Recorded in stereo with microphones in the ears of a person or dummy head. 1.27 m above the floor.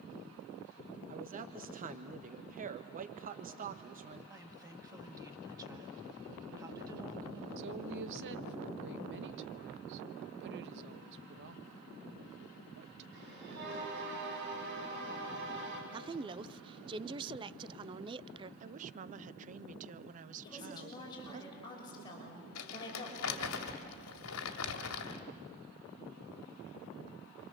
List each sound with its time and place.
1.1 s a man speaking: 40° right (ahead or behind), 1.3 m
4.3 s a woman speaking: 20° right (ahead or behind), 2.0 m
7.6 s a woman speaking: 65° right (ahead or behind), 1.2 m
13.1 s a bell: 60° right (ahead or behind), 7.5 m
15.9 s a woman speaking: 25° right (ahead or behind), 0.6 m
18.6 s a woman speaking: 40° right (ahead or behind), 0.7 m
20.4 s a woman speaking: 25° left (ahead or behind), 7 m
22.6 s crumpling: 80° left, 2 m